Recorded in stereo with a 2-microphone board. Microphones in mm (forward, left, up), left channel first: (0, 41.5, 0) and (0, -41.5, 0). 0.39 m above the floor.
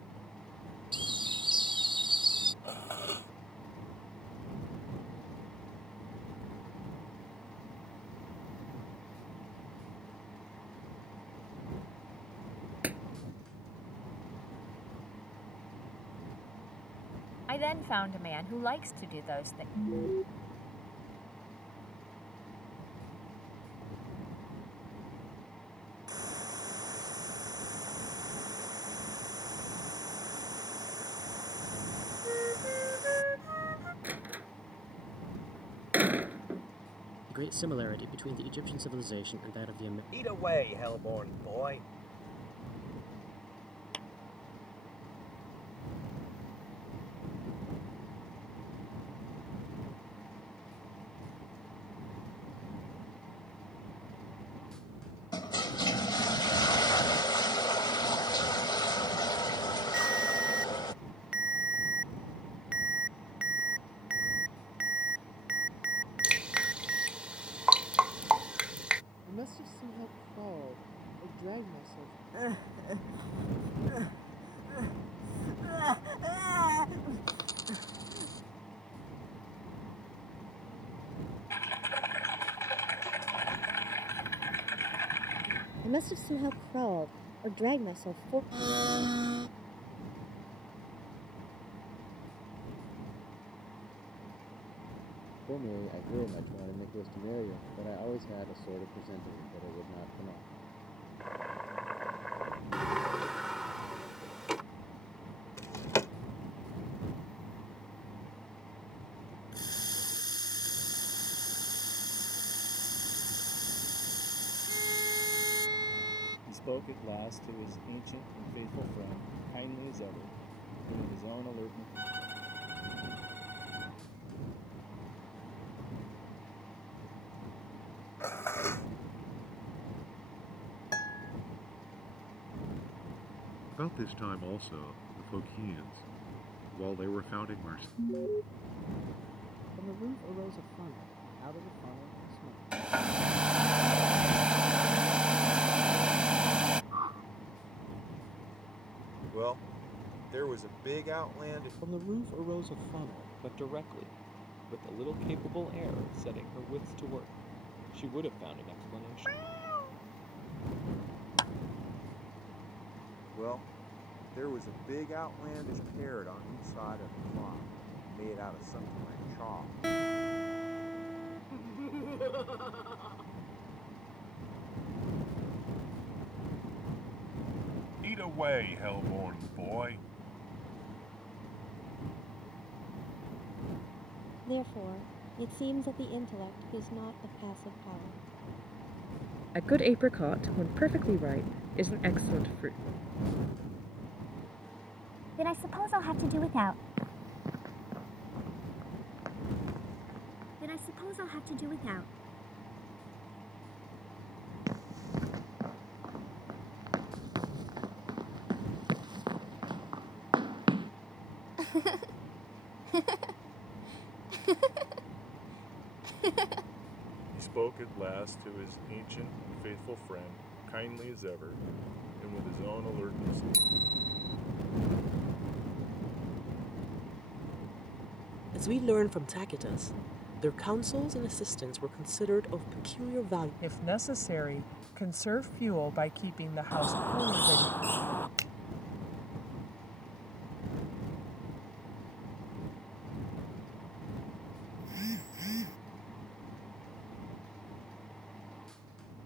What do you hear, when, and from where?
0.9 s a bird: 75° right (ahead or behind)
2.6 s dishes clattering: 30° left (ahead or behind)
12.8 s a door slam: 20° right (ahead or behind)
17.5 s a woman speaking: 25° left (ahead or behind)
19.7 s an alarm: 65° left (ahead or behind)
26.1 s a hiss: 50° right (ahead or behind)
32.2 s a flute: 35° right (ahead or behind)
34.0 s a door slam: 20° right (ahead or behind)
37.3 s a man speaking: 70° right (ahead or behind)
40.1 s a man speaking: 35° left (ahead or behind)
43.9 s a clap: 15° left (ahead or behind)
55.3 s a toilet flushing: 60° left (ahead or behind)
59.9 s a ringtone: 15° right (ahead or behind)
66.2 s dripping: 15° right (ahead or behind)
69.3 s a woman speaking: 80° right
72.3 s crying: 55° right (ahead or behind)
77.3 s a dropped coin: 45° left (ahead or behind)
81.5 s typing on a keyboard: 35° left (ahead or behind)
85.8 s a woman speaking: 65° right (ahead or behind)
88.5 s a blender: 70° right (ahead or behind)
95.5 s a man speaking: 65° left (ahead or behind)
101.2 s boiling: 5° left (ahead or behind)
102.7 s a sliding door: 5° right (ahead or behind)
105.6 s a drawer: 35° left (ahead or behind)
109.5 s a running tap: 55° left (ahead or behind)
114.7 s a violin: 60° right (ahead or behind)
116.5 s a man speaking: 40° left (ahead or behind)
122.0 s a violin: 25° right (ahead or behind)
128.2 s dishes clattering: 30° left (ahead or behind)
130.9 s a guitar: 50° left (ahead or behind)
133.7 s a man speaking: 20° left (ahead or behind)
138.0 s an alarm: 55° left (ahead or behind)
139.8 s a man speaking: 55° right (ahead or behind)
142.7 s a hair dryer: 15° right (ahead or behind)
146.9 s a whoosh: 70° right (ahead or behind)
149.3 s a man speaking: 40° right (ahead or behind)
151.8 s a man speaking: 75° right (ahead or behind)
153.4 s a man speaking: 5° right (ahead or behind)
159.2 s a cat meowing: 40° left (ahead or behind)
161.4 s a clap: 60° left (ahead or behind)
163.3 s a man speaking: 30° left (ahead or behind)
169.8 s a guitar: centre (ahead or behind)
171.5 s laughter: 20° left (ahead or behind)
178.0 s a man speaking: 25° right (ahead or behind)
184.5 s a woman speaking: 60° left (ahead or behind)
189.6 s a woman speaking: 15° right (ahead or behind)
195.4 s a woman speaking: 25° right (ahead or behind)
197.0 s running footsteps: 45° right (ahead or behind); by 200.5 s 40° right (ahead or behind)
200.6 s a woman speaking: 25° right (ahead or behind)
204.7 s running footsteps: 45° right (ahead or behind); by 210.9 s 75° right (ahead or behind)
211.6 s a giggle: 55° right (ahead or behind)
217.3 s a man speaking: 30° right (ahead or behind)
223.5 s a bicycle bell: 40° right (ahead or behind)
228.6 s a woman speaking: 10° right (ahead or behind)
233.6 s a woman speaking: 40° left (ahead or behind)
236.7 s a squeak: 25° left (ahead or behind)
238.4 s a finger snap: 45° right (ahead or behind)
244.8 s a phone buzzing: 40° right (ahead or behind)